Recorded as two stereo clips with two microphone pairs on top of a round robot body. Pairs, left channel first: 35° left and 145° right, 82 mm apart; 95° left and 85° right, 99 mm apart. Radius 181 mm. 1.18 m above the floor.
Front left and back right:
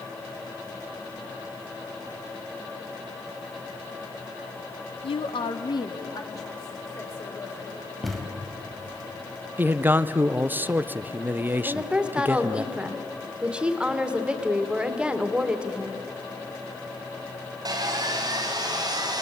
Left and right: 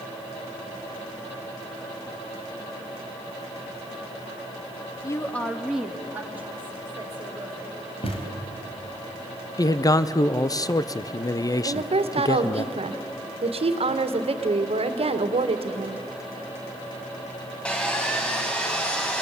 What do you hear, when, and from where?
5.0 s a woman speaking: 40° left, 0.9 m; by 7.8 s 20° right, 4.5 m
8.0 s a thud: 125° left, 2.5 m
9.6 s a man speaking: 145° left, 0.8 m
11.7 s a woman speaking: 65° right, 1.8 m
17.6 s sawing: straight behind, 1.6 m